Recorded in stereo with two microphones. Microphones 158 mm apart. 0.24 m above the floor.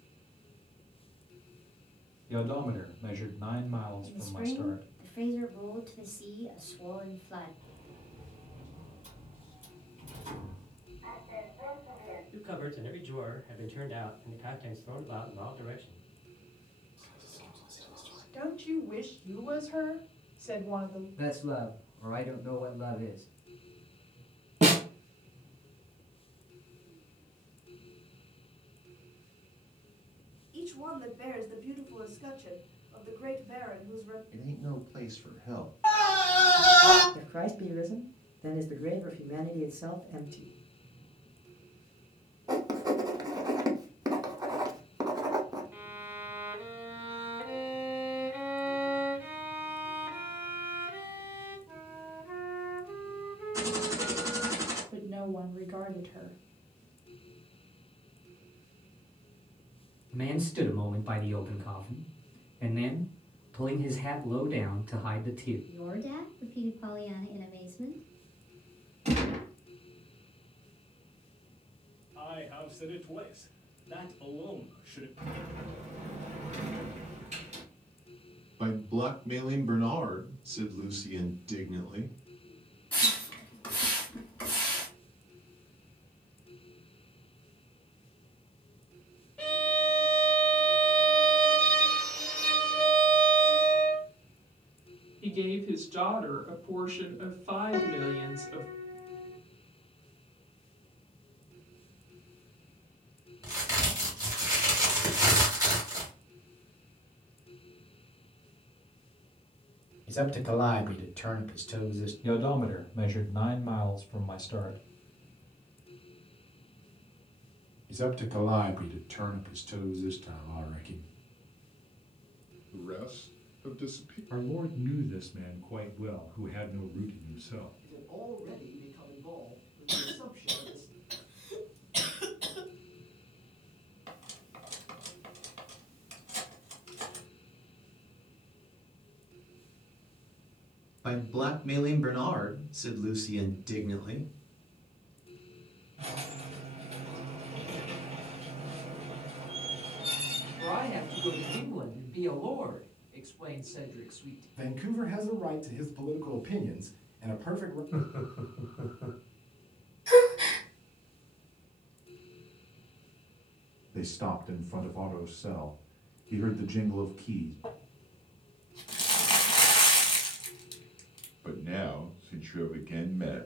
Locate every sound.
2.3 s a man speaking: 20° right (ahead or behind), 1.0 m
4.0 s a woman speaking: centre (ahead or behind), 1.5 m
7.6 s a sliding door: 50° right (ahead or behind), 2 m
12.3 s a man speaking: 35° right (ahead or behind), 2 m
17.0 s whispering: 40° right (ahead or behind), 1.6 m
18.3 s a woman speaking: 5° left (ahead or behind), 1.1 m
21.2 s a man speaking: 15° left (ahead or behind), 1.2 m
24.6 s a snare drum: 50° right (ahead or behind), 1.0 m
30.5 s a woman speaking: 45° right (ahead or behind), 2 m
34.3 s a man speaking: 25° right (ahead or behind), 1.2 m
35.8 s a scream: 10° left (ahead or behind), 1.2 m
37.1 s a man speaking: 15° right (ahead or behind), 1.1 m
42.5 s writing: 25° right (ahead or behind), 0.6 m
45.7 s a violin: 10° right (ahead or behind), 0.5 m
51.7 s a flute: 10° right (ahead or behind), 0.5 m
53.5 s typing on a keyboard: 20° right (ahead or behind), 0.9 m
54.9 s a woman speaking: 25° right (ahead or behind), 1.1 m
60.1 s a man speaking: 10° right (ahead or behind), 1.6 m
65.7 s a woman speaking: 15° left (ahead or behind), 1.0 m
69.0 s a gunshot: 45° right (ahead or behind), 0.9 m
72.2 s a man speaking: 5° right (ahead or behind), 1.6 m
75.2 s a sliding door: 45° right (ahead or behind), 0.9 m
78.6 s a man speaking: 40° right (ahead or behind), 1.5 m
82.9 s a splash: 10° left (ahead or behind), 1.4 m
89.4 s a violin: 5° left (ahead or behind), 0.8 m
95.2 s a woman speaking: 45° right (ahead or behind), 2 m
97.7 s a piano: 40° left (ahead or behind), 0.5 m
103.4 s a crack: 20° right (ahead or behind), 1.5 m
110.1 s a man speaking: 5° left (ahead or behind), 1.0 m
112.2 s a man speaking: 25° left (ahead or behind), 1.0 m
117.9 s a man speaking: 45° right (ahead or behind), 1.4 m
122.7 s a man speaking: 10° left (ahead or behind), 0.9 m
124.3 s a man speaking: centre (ahead or behind), 1.5 m
127.8 s a man speaking: 15° right (ahead or behind), 2.0 m
129.9 s a cough: 45° right (ahead or behind), 2.5 m
134.1 s cutlery clinking: 50° right (ahead or behind), 1.1 m
141.0 s a man speaking: 5° right (ahead or behind), 1.2 m
146.0 s a squeak: 45° right (ahead or behind), 0.6 m
150.6 s a woman speaking: 30° right (ahead or behind), 1.9 m
154.6 s a man speaking: 10° right (ahead or behind), 1.2 m
157.9 s laughter: 10° left (ahead or behind), 1.0 m
160.1 s a gasp: 40° right (ahead or behind), 1.3 m
163.9 s a man speaking: 20° right (ahead or behind), 1.2 m
167.6 s crumpling: 30° left (ahead or behind), 0.8 m
171.4 s a man speaking: 10° right (ahead or behind), 0.9 m